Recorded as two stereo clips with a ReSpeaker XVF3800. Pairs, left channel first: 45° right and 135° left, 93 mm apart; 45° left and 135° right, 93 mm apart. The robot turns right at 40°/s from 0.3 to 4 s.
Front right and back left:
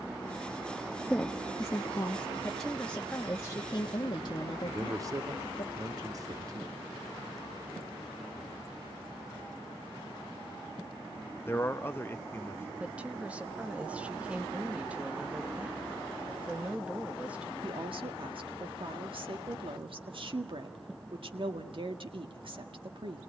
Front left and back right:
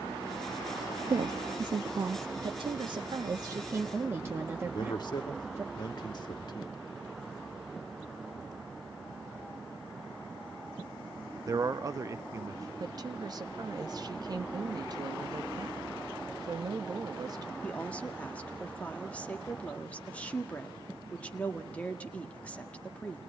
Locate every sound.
1.1 s a woman speaking: 125° right, 0.8 m; by 2.3 s 75° right, 0.8 m
2.4 s a woman speaking: 140° right, 1.4 m; by 5.6 s 75° right, 1.4 m
4.6 s a man speaking: 85° left, 1.5 m
11.5 s a man speaking: 100° right, 1.0 m
12.8 s a woman speaking: 155° right, 1.3 m
17.6 s a woman speaking: 120° left, 1.9 m